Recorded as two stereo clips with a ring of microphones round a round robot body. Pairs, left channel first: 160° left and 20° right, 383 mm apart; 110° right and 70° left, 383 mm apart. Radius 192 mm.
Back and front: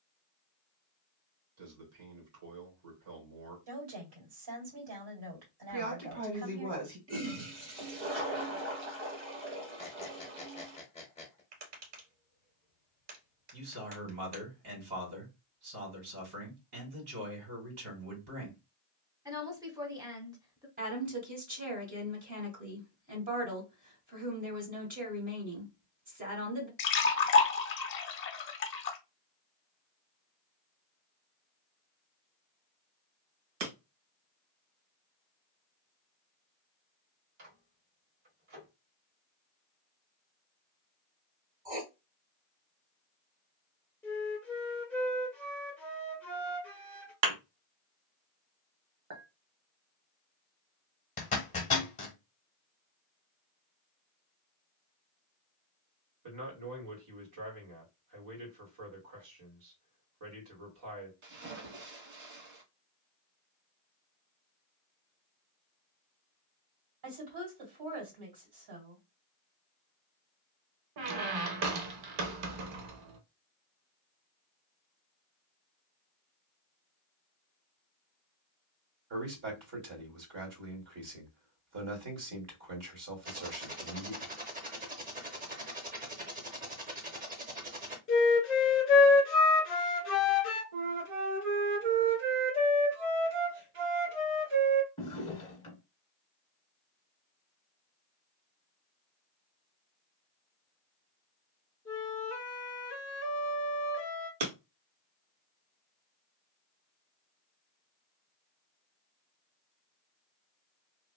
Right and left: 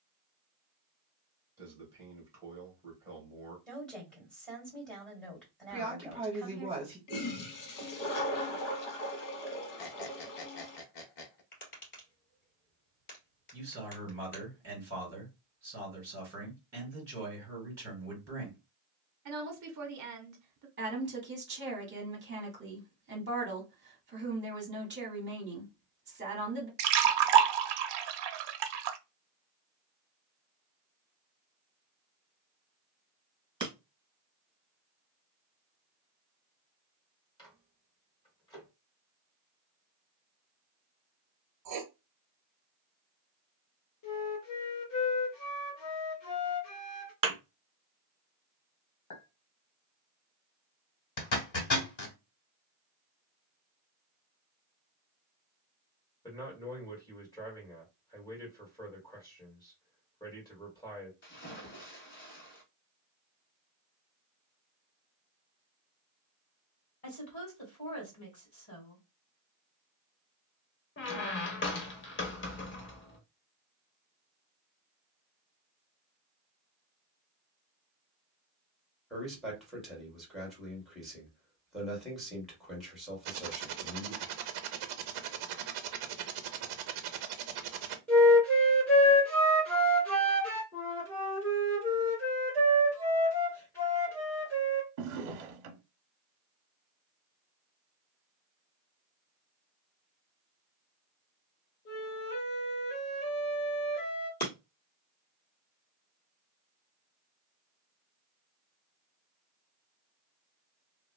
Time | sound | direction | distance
1.6 | a man speaking | 15° right | 1.4 m
3.7 | a woman speaking | 25° right | 2.5 m
5.7 | a woman speaking | 5° right | 2 m
7.1 | a toilet flushing | 85° right | 0.9 m
9.8 | a squeak | 130° right | 0.8 m
11.5 | tapping | 50° right | 1.9 m
13.5 | a man speaking | 15° right | 2 m
19.2 | a woman speaking | 55° left | 1.0 m
20.8 | a woman speaking | 30° left | 1.2 m
26.8 | a splash | 95° left | 0.5 m
33.6 | breaking glass | 10° right | 1.4 m
37.4 | a microwave | 35° right | 1.7 m
41.6 | writing | 40° left | 0.8 m
44.0 | a flute | 120° right | 0.9 m
47.2 | a thud | 10° right | 1.1 m
49.1 | a clink | 65° right | 1.4 m
51.2 | a zipper | 135° right | 1.2 m
56.2 | a man speaking | 35° right | 1.8 m
61.2 | a splash | 50° right | 1.1 m
67.0 | a woman speaking | 45° right | 2 m
71.0 | a squeak | 50° right | 0.6 m
79.1 | a man speaking | 25° right | 1.7 m
83.2 | typing on a keyboard | 45° left | 0.6 m
88.1 | a flute | 165° left | 1.3 m
90.7 | a flute | 30° right | 1.8 m
95.0 | a drawer | 80° left | 0.7 m
101.8 | a flute | 165° right | 1.0 m
104.4 | breaking glass | 45° right | 1.8 m